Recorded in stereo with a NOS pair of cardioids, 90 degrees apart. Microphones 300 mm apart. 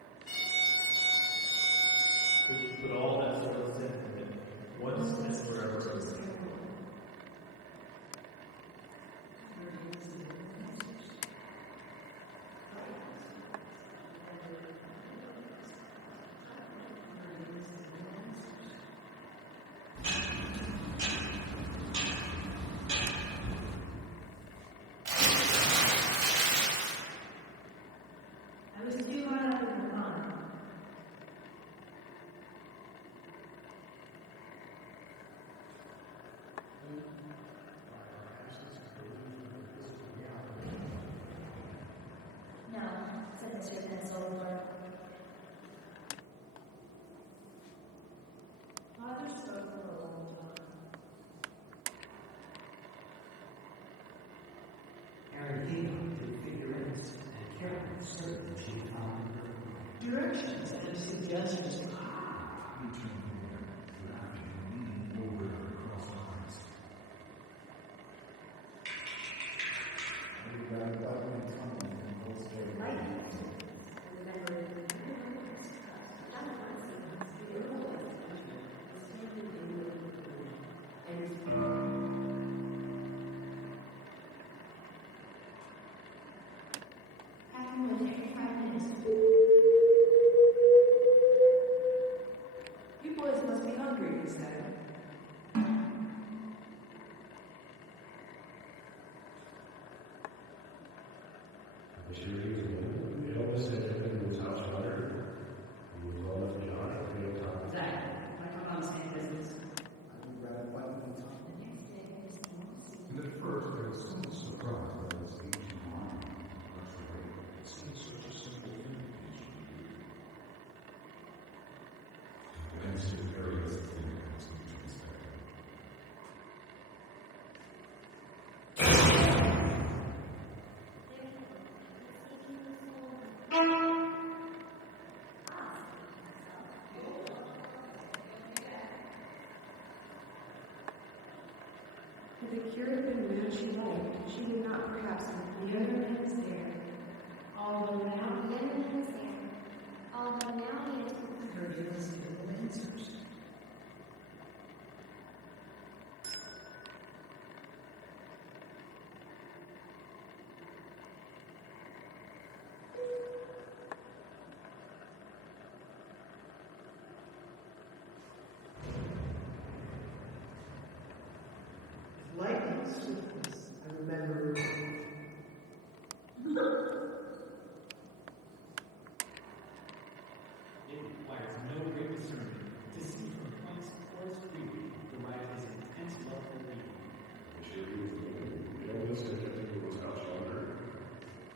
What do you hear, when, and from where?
0.3 s a violin: 50° left, 1.2 m
2.5 s a man speaking: 30° left, 0.7 m
4.9 s a woman speaking: 60° left, 1.0 m
9.4 s a man speaking: 40° left, 0.7 m
12.5 s a woman speaking: 55° left, 1.2 m
17.0 s a man speaking: 55° left, 1.2 m
19.9 s ticking: 45° right, 1.1 m
25.1 s crumpling: 60° right, 0.8 m
28.7 s a woman speaking: 60° left, 1.2 m
36.8 s a man speaking: 25° right, 0.9 m
40.5 s a crack: 65° left, 1.5 m
42.7 s a woman speaking: 35° left, 0.7 m
49.0 s a woman speaking: 60° right, 0.6 m
55.3 s a man speaking: 40° right, 1.0 m
60.0 s a woman speaking: 60° left, 0.8 m
61.9 s a man speaking: 60° left, 1.5 m
68.8 s typing on a keyboard: 30° right, 1.0 m
70.3 s a man speaking: 25° right, 0.9 m
72.6 s a woman speaking: 5° left, 0.7 m
77.4 s a woman speaking: 35° right, 0.8 m
81.5 s a guitar: 55° right, 0.6 m
87.5 s a woman speaking: 45° left, 0.8 m
89.0 s an alarm: 70° left, 1.2 m
93.0 s a woman speaking: straight ahead, 0.7 m
95.5 s a snare drum: 65° right, 0.6 m
101.9 s a man speaking: 65° left, 1.7 m
107.6 s a woman speaking: 65° left, 1.0 m
110.1 s a man speaking: 55° left, 0.6 m
111.4 s a woman speaking: 15° left, 0.7 m
113.1 s a man speaking: 35° right, 1.1 m
117.5 s a man speaking: 20° left, 0.5 m
122.5 s a man speaking: 60° left, 1.3 m
128.8 s an explosion: 40° left, 0.9 m
131.1 s a woman speaking: 40° right, 0.9 m
133.5 s a violin: 70° left, 0.9 m
135.4 s a woman speaking: 60° left, 1.6 m
136.9 s a woman speaking: 60° left, 1.4 m
142.4 s a woman speaking: 40° right, 0.5 m
145.5 s a woman speaking: 60° left, 1.5 m
148.4 s a woman speaking: 55° right, 0.6 m
151.4 s a man speaking: 45° right, 0.8 m
156.2 s a bell: 60° right, 0.6 m
162.9 s a cowbell: 45° left, 1.0 m
168.7 s a crack: 60° left, 1.3 m
172.2 s a woman speaking: 25° right, 0.8 m
174.5 s a clink: 65° left, 1.5 m
176.4 s a giggle: 55° left, 1.3 m
180.9 s a man speaking: 45° right, 0.9 m
187.4 s a man speaking: 30° right, 0.6 m